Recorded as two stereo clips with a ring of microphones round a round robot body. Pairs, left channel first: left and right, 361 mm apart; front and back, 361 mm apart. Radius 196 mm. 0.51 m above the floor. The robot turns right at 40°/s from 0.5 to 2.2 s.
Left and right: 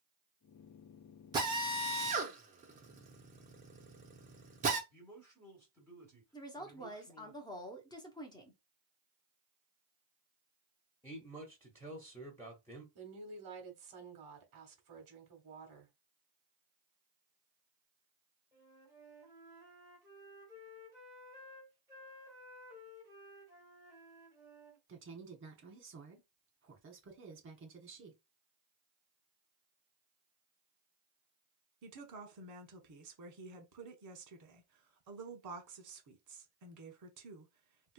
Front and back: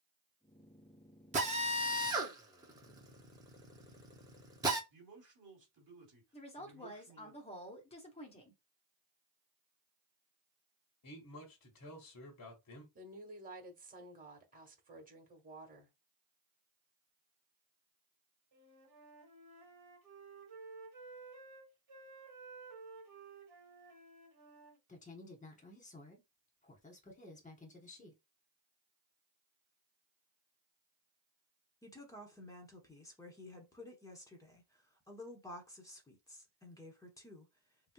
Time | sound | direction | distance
1.3 | a drill | 150° right | 0.6 m
4.9 | a man speaking | 170° left | 1.6 m
6.3 | a woman speaking | 35° left | 0.6 m
11.0 | a man speaking | 10° left | 0.8 m
12.9 | a woman speaking | 115° right | 1.2 m
18.5 | a flute | 170° right | 1.7 m
24.9 | a woman speaking | 60° right | 1.0 m
31.8 | a woman speaking | 80° right | 1.0 m